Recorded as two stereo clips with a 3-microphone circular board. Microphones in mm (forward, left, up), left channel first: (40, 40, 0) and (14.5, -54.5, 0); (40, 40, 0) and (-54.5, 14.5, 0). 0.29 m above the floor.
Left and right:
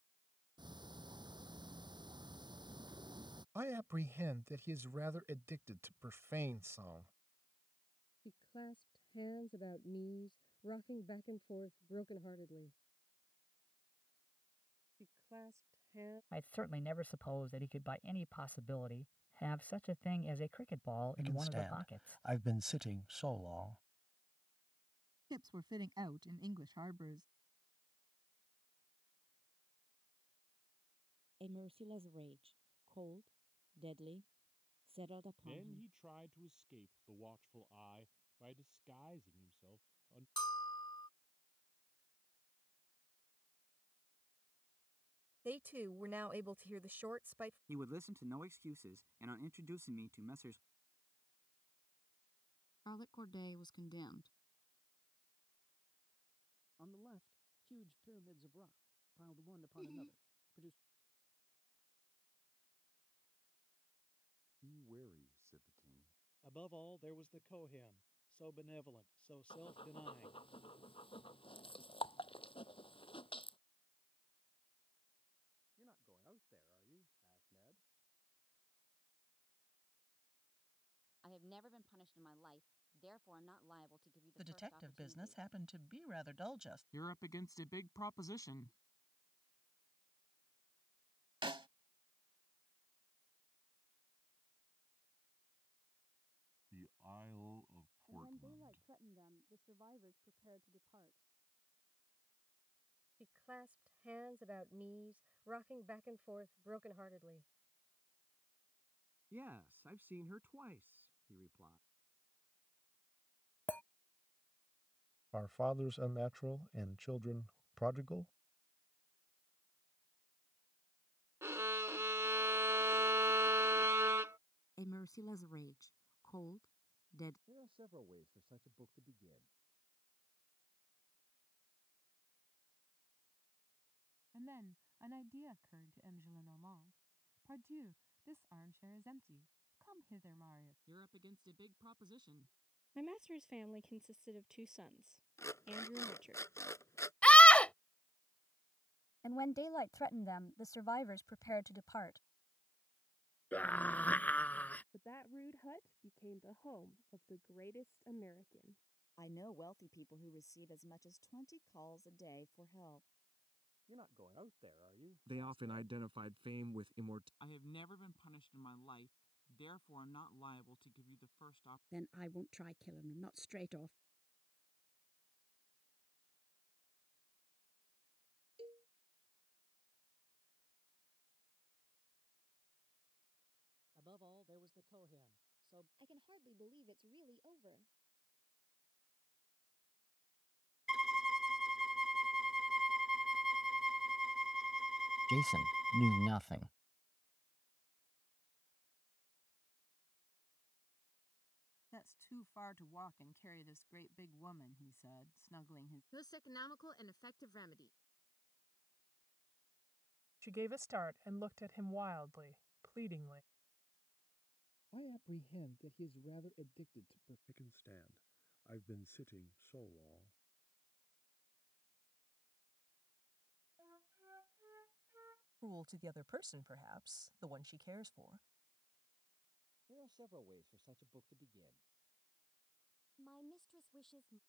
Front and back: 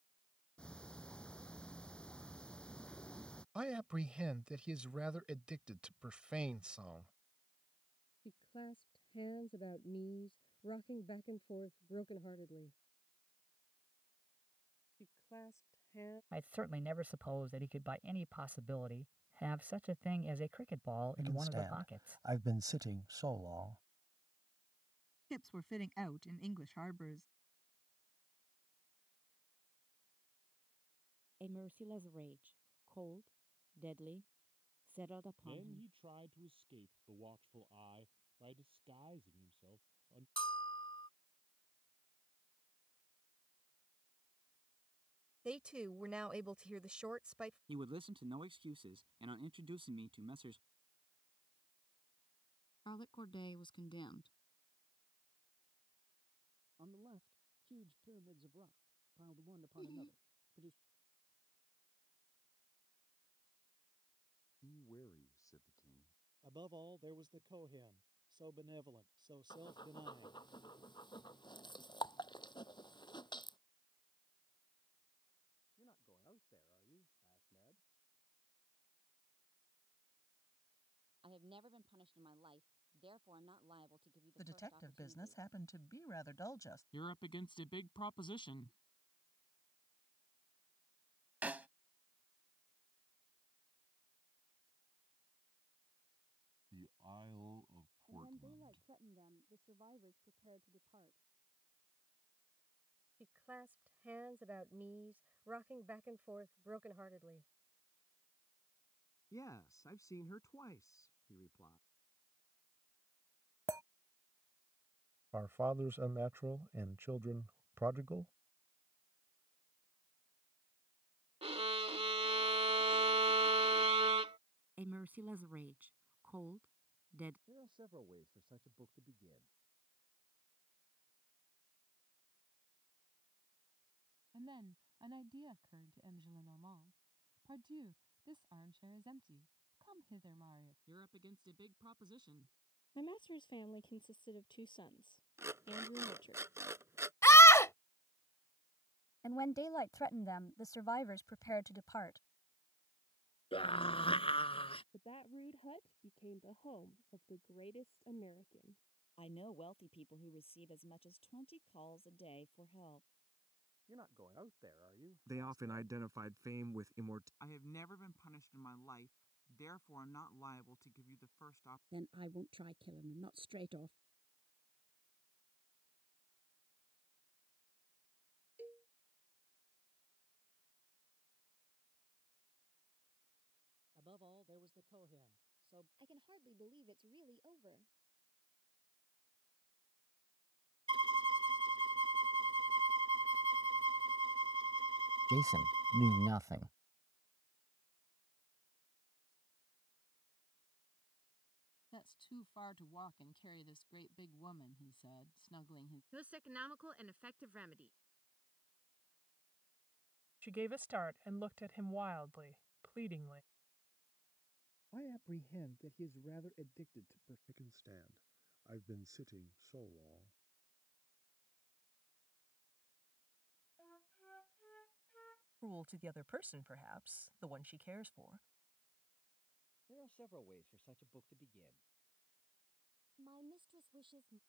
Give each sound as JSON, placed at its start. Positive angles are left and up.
{"t": 0.6, "sound": "ticking", "azimuth_deg": -65}
{"t": 3.5, "sound": "a man speaking", "azimuth_deg": -100}
{"t": 8.2, "sound": "a woman speaking", "azimuth_deg": 40}
{"t": 15.0, "sound": "a woman speaking", "azimuth_deg": -45}
{"t": 16.3, "sound": "a man speaking", "azimuth_deg": 135}
{"t": 21.2, "sound": "a man speaking", "azimuth_deg": 170}
{"t": 25.3, "sound": "a woman speaking", "azimuth_deg": -75}
{"t": 31.4, "sound": "a woman speaking", "azimuth_deg": -95}
{"t": 35.4, "sound": "a man speaking", "azimuth_deg": 170}
{"t": 40.4, "sound": "a bell", "azimuth_deg": 40}
{"t": 45.5, "sound": "a woman speaking", "azimuth_deg": -110}
{"t": 47.7, "sound": "a man speaking", "azimuth_deg": -165}
{"t": 52.9, "sound": "a woman speaking", "azimuth_deg": 40}
{"t": 56.8, "sound": "a man speaking", "azimuth_deg": 165}
{"t": 59.8, "sound": "laughter", "azimuth_deg": -15}
{"t": 64.6, "sound": "a man speaking", "azimuth_deg": -40}
{"t": 66.4, "sound": "a man speaking", "azimuth_deg": 155}
{"t": 69.5, "sound": "breathing", "azimuth_deg": 55}
{"t": 75.8, "sound": "a man speaking", "azimuth_deg": -30}
{"t": 81.2, "sound": "a woman speaking", "azimuth_deg": 170}
{"t": 84.4, "sound": "a woman speaking", "azimuth_deg": -25}
{"t": 86.9, "sound": "a woman speaking", "azimuth_deg": 30}
{"t": 91.4, "sound": "a snare drum", "azimuth_deg": -95}
{"t": 96.7, "sound": "a man speaking", "azimuth_deg": -170}
{"t": 98.1, "sound": "a woman speaking", "azimuth_deg": -150}
{"t": 103.2, "sound": "a woman speaking", "azimuth_deg": -145}
{"t": 109.3, "sound": "a man speaking", "azimuth_deg": -35}
{"t": 113.7, "sound": "a clink", "azimuth_deg": 140}
{"t": 115.3, "sound": "a man speaking", "azimuth_deg": 165}
{"t": 121.4, "sound": "a violin", "azimuth_deg": -165}
{"t": 124.8, "sound": "a woman speaking", "azimuth_deg": 125}
{"t": 127.5, "sound": "a man speaking", "azimuth_deg": -130}
{"t": 134.3, "sound": "a woman speaking", "azimuth_deg": -160}
{"t": 140.9, "sound": "a woman speaking", "azimuth_deg": -135}
{"t": 142.9, "sound": "a woman speaking", "azimuth_deg": -20}
{"t": 145.4, "sound": "an alarm clock", "azimuth_deg": 135}
{"t": 147.2, "sound": "a scream", "azimuth_deg": 15}
{"t": 149.2, "sound": "a woman speaking", "azimuth_deg": 45}
{"t": 153.5, "sound": "a scream", "azimuth_deg": 5}
{"t": 154.9, "sound": "a woman speaking", "azimuth_deg": 15}
{"t": 159.2, "sound": "a woman speaking", "azimuth_deg": 20}
{"t": 163.9, "sound": "a man speaking", "azimuth_deg": -120}
{"t": 165.3, "sound": "a man speaking", "azimuth_deg": -115}
{"t": 167.4, "sound": "a woman speaking", "azimuth_deg": 65}
{"t": 171.9, "sound": "a woman speaking", "azimuth_deg": 170}
{"t": 178.6, "sound": "a cowbell", "azimuth_deg": -95}
{"t": 183.9, "sound": "a man speaking", "azimuth_deg": -140}
{"t": 186.0, "sound": "a woman speaking", "azimuth_deg": -135}
{"t": 190.9, "sound": "a violin", "azimuth_deg": 170}
{"t": 195.3, "sound": "a man speaking", "azimuth_deg": 165}
{"t": 201.9, "sound": "a woman speaking", "azimuth_deg": 15}
{"t": 206.1, "sound": "a woman speaking", "azimuth_deg": 120}
{"t": 210.4, "sound": "a woman speaking", "azimuth_deg": -110}
{"t": 214.9, "sound": "a man speaking", "azimuth_deg": 80}
{"t": 217.5, "sound": "a man speaking", "azimuth_deg": 140}
{"t": 223.8, "sound": "a flute", "azimuth_deg": -60}
{"t": 225.6, "sound": "a woman speaking", "azimuth_deg": -100}
{"t": 229.9, "sound": "a man speaking", "azimuth_deg": -60}
{"t": 233.2, "sound": "a woman speaking", "azimuth_deg": 160}